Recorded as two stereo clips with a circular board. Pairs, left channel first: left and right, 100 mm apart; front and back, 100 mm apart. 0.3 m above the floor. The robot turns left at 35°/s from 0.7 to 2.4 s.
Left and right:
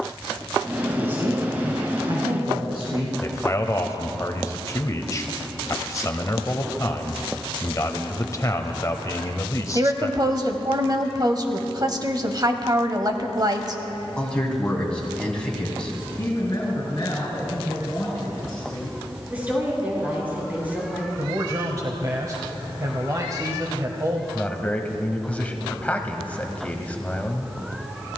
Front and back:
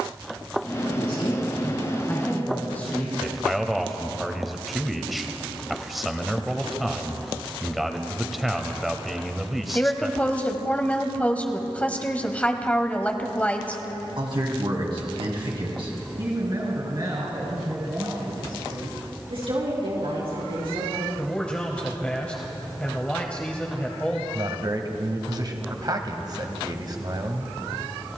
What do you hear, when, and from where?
1.0 s a man speaking: 20° right, 3 m; by 3.1 s 70° right, 3 m
3.2 s a man speaking: 90° left, 1.1 m
9.8 s a woman speaking: 70° right, 1.3 m
14.2 s a man speaking: 165° left, 2.5 m
16.2 s a woman speaking: 135° left, 3 m
19.3 s a woman speaking: 165° right, 5.5 m
21.2 s a man speaking: 70° right, 1.3 m
24.3 s a man speaking: 160° left, 1.5 m